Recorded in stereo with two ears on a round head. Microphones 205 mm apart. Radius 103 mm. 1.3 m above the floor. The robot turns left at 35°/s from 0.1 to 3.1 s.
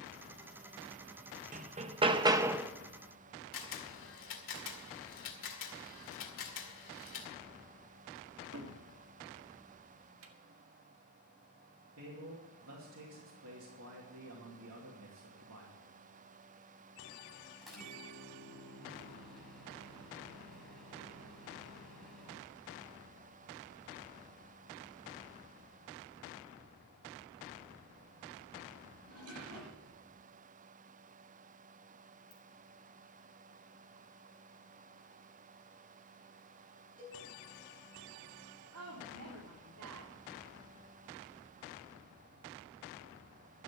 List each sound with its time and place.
1.5 s hammering: 130° right, 0.6 m; by 2.7 s 170° right, 0.6 m
3.5 s a camera shutter: 60° left (ahead or behind), 2 m
8.5 s a cupboard door: 65° right (ahead or behind), 1.3 m
12.0 s a man speaking: 75° right (ahead or behind), 2.5 m
17.6 s a microwave: centre (ahead or behind), 6 m
29.1 s a drawer: 75° right (ahead or behind), 8.5 m
32.3 s a ringtone: 20° left (ahead or behind), 5.5 m
37.0 s a cowbell: 20° right (ahead or behind), 7 m
38.7 s a woman speaking: 85° right, 4 m